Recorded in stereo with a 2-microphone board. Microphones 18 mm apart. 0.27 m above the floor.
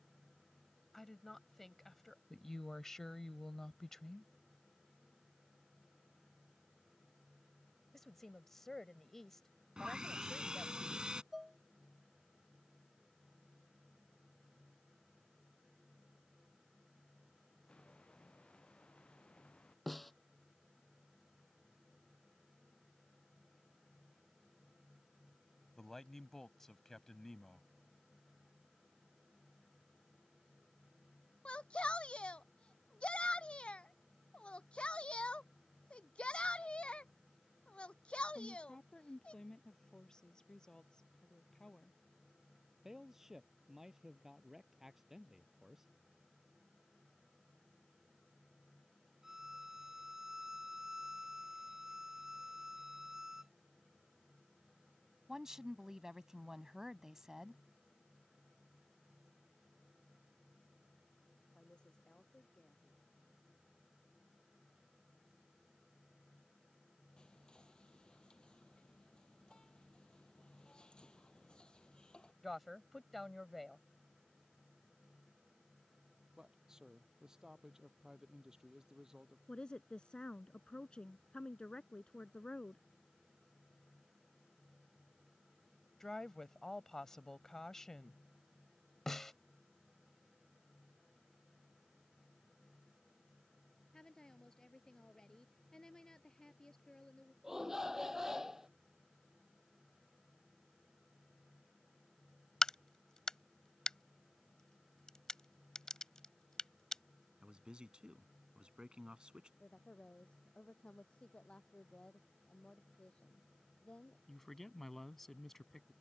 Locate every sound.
0.9 s a woman speaking: 15° left (ahead or behind)
2.3 s a woman speaking: 20° left (ahead or behind)
7.9 s a woman speaking: 15° left (ahead or behind)
9.8 s sawing: 45° right (ahead or behind)
11.3 s dishes clattering: 15° right (ahead or behind)
17.7 s footsteps: 90° left; by 19.8 s 85° left
19.9 s a snare drum: 15° left (ahead or behind)
25.8 s a man speaking: 20° left (ahead or behind)
31.4 s a shout: 85° left
38.4 s a woman speaking: 35° left (ahead or behind)
42.8 s a man speaking: 25° right (ahead or behind)
49.2 s a violin: 25° right (ahead or behind)
55.3 s a woman speaking: 35° right (ahead or behind)
61.5 s a woman speaking: 50° left (ahead or behind)
67.2 s whispering: 45° left (ahead or behind)
72.4 s a woman speaking: 5° right (ahead or behind)
76.4 s a man speaking: 40° right (ahead or behind)
79.5 s a woman speaking: 65° left (ahead or behind)
86.0 s a woman speaking: 25° left (ahead or behind)
89.1 s a snare drum: 20° left (ahead or behind)
93.9 s a woman speaking: 45° left (ahead or behind)
97.4 s a shout: 20° right (ahead or behind)
102.6 s a crack: 35° left (ahead or behind)
107.4 s a man speaking: 60° right (ahead or behind)
109.6 s a woman speaking: 65° left (ahead or behind)
114.3 s a man speaking: 10° left (ahead or behind)